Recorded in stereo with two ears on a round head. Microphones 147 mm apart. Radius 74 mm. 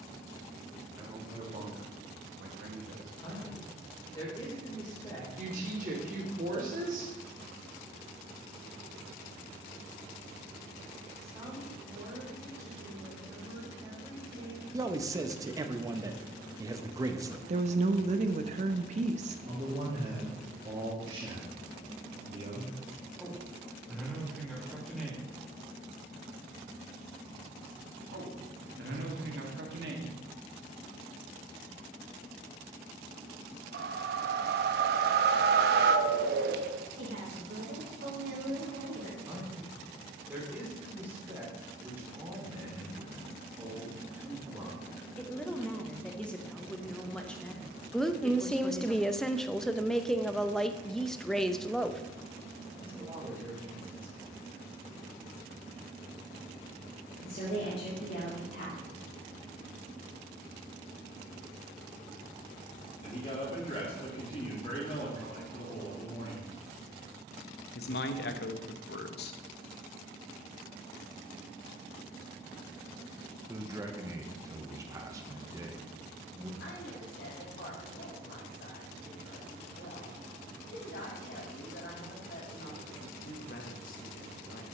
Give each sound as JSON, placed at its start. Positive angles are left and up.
{"t": 0.9, "sound": "a man speaking", "side_deg": -25, "distance_m": 1.8}
{"t": 3.2, "sound": "a man speaking", "side_deg": 25, "distance_m": 3.5}
{"t": 5.4, "sound": "a woman speaking", "side_deg": -50, "distance_m": 2.5}
{"t": 11.2, "sound": "a woman speaking", "side_deg": -20, "distance_m": 4.5}
{"t": 14.7, "sound": "a man speaking", "side_deg": -20, "distance_m": 0.7}
{"t": 17.5, "sound": "a woman speaking", "side_deg": -45, "distance_m": 0.7}
{"t": 19.5, "sound": "a man speaking", "side_deg": -30, "distance_m": 1.7}
{"t": 23.2, "sound": "a man speaking", "side_deg": 0, "distance_m": 2.0}
{"t": 28.1, "sound": "a man speaking", "side_deg": -70, "distance_m": 2.0}
{"t": 33.7, "sound": "a whoosh", "side_deg": -65, "distance_m": 0.6}
{"t": 37.0, "sound": "a woman speaking", "side_deg": -75, "distance_m": 3.0}
{"t": 39.3, "sound": "a man speaking", "side_deg": -15, "distance_m": 3.0}
{"t": 45.2, "sound": "a woman speaking", "side_deg": 5, "distance_m": 0.9}
{"t": 47.9, "sound": "a woman speaking", "side_deg": 0, "distance_m": 0.5}
{"t": 52.8, "sound": "a man speaking", "side_deg": -15, "distance_m": 4.5}
{"t": 57.2, "sound": "a woman speaking", "side_deg": 65, "distance_m": 3.0}
{"t": 63.0, "sound": "a man speaking", "side_deg": 35, "distance_m": 1.8}
{"t": 67.8, "sound": "a man speaking", "side_deg": 65, "distance_m": 0.7}
{"t": 73.5, "sound": "a man speaking", "side_deg": -20, "distance_m": 1.0}
{"t": 76.6, "sound": "a woman speaking", "side_deg": 75, "distance_m": 4.5}
{"t": 83.2, "sound": "a man speaking", "side_deg": 55, "distance_m": 1.4}